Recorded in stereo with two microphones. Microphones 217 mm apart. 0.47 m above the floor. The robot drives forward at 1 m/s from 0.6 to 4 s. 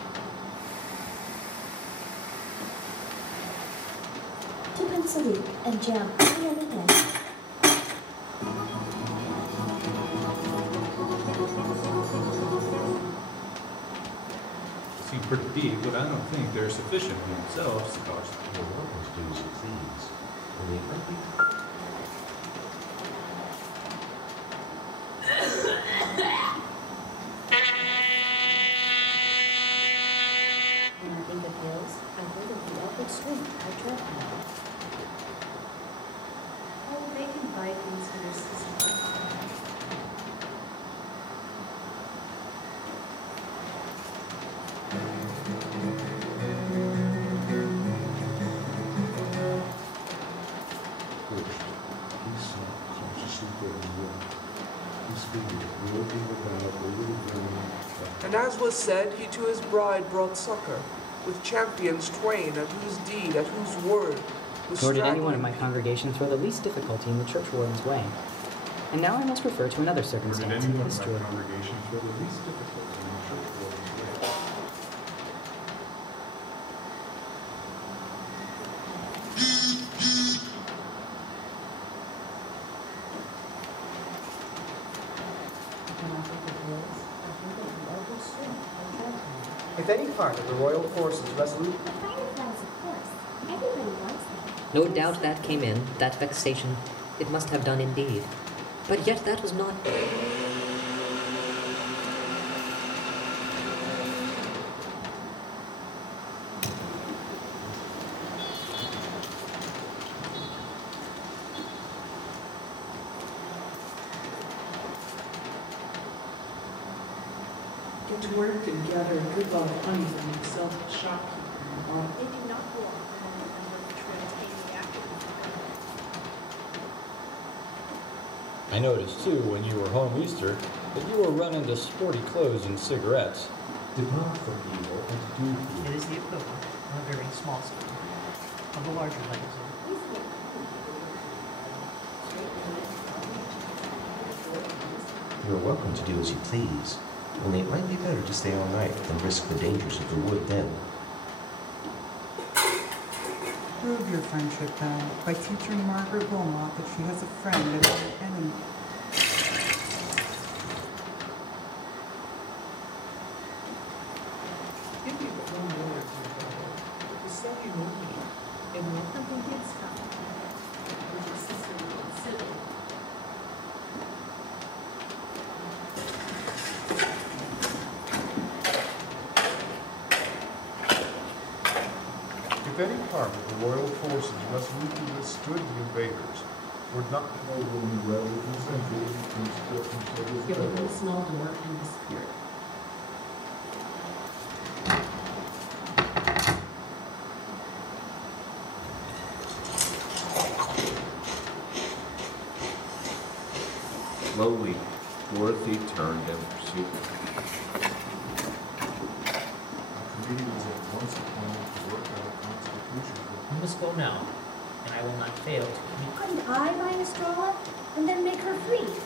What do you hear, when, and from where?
4.8 s a woman speaking: 35° left (ahead or behind), 2 m
6.2 s a rattle: 10° right (ahead or behind), 1.3 m
8.4 s a guitar: 10° left (ahead or behind), 5 m
15.0 s a man speaking: 40° left (ahead or behind), 3.5 m
18.5 s a man speaking: 70° left (ahead or behind), 8.5 m
21.4 s a piano: 10° right (ahead or behind), 1.2 m
25.2 s a cough: 20° right (ahead or behind), 2.5 m
27.5 s a trumpet: 25° left (ahead or behind), 0.5 m
31.0 s a woman speaking: 40° left (ahead or behind), 1.7 m
36.9 s a woman speaking: 40° left (ahead or behind), 8 m
38.8 s a buzzer: 35° right (ahead or behind), 1.0 m
44.9 s a guitar: 5° right (ahead or behind), 2 m
51.3 s a man speaking: 45° left (ahead or behind), 5 m
58.2 s a woman speaking: centre (ahead or behind), 1.4 m
64.8 s a man speaking: 25° left (ahead or behind), 0.8 m
70.2 s a man speaking: 70° left (ahead or behind), 6 m
74.2 s a snare drum: 30° left (ahead or behind), 1.5 m
79.4 s a phone buzzing: 40° left (ahead or behind), 3 m
86.0 s a woman speaking: 45° left (ahead or behind), 2 m
89.8 s a man speaking: 15° left (ahead or behind), 2.5 m
91.8 s a woman speaking: 20° left (ahead or behind), 4 m
94.7 s a man speaking: 35° left (ahead or behind), 0.9 m
99.8 s a blender: 50° left (ahead or behind), 5.5 m
106.6 s footsteps: 50° left (ahead or behind), 2.0 m; by 112.4 s 85° left, 6 m
118.1 s a woman speaking: 70° left (ahead or behind), 8.5 m
122.2 s a woman speaking: 65° left (ahead or behind), 2 m
128.7 s a man speaking: 25° left (ahead or behind), 1.0 m
133.9 s a man speaking: 55° left (ahead or behind), 2 m
135.8 s a man speaking: 5° left (ahead or behind), 2.5 m
139.8 s a woman speaking: 55° left (ahead or behind), 6.5 m
145.4 s a man speaking: 50° left (ahead or behind), 2 m
152.4 s dishes clattering: 10° right (ahead or behind), 0.8 m
153.8 s a woman speaking: 10° right (ahead or behind), 2 m
157.5 s a door slam: 50° left (ahead or behind), 4.5 m
159.1 s a running tap: 45° left (ahead or behind), 1.4 m
165.0 s a woman speaking: 50° left (ahead or behind), 2 m
169.1 s a woman speaking: 55° left (ahead or behind), 6 m
176.0 s footsteps: 70° left (ahead or behind), 6.5 m; by 182.6 s 5° left (ahead or behind), 3.5 m
182.7 s a man speaking: 5° left (ahead or behind), 1.9 m
187.3 s a man speaking: 40° left (ahead or behind), 5.5 m
190.5 s a woman speaking: 30° left (ahead or behind), 8 m
194.8 s a cupboard door: 20° right (ahead or behind), 0.5 m
198.8 s chewing: 35° left (ahead or behind), 3.5 m
204.2 s a man speaking: 20° left (ahead or behind), 2.5 m
206.9 s footsteps: 15° right (ahead or behind), 3 m; by 209.5 s 5° left (ahead or behind), 4.5 m
209.9 s a man speaking: 40° left (ahead or behind), 3.5 m
213.5 s a man speaking: 50° left (ahead or behind), 2.5 m
216.2 s a woman speaking: 25° right (ahead or behind), 1.9 m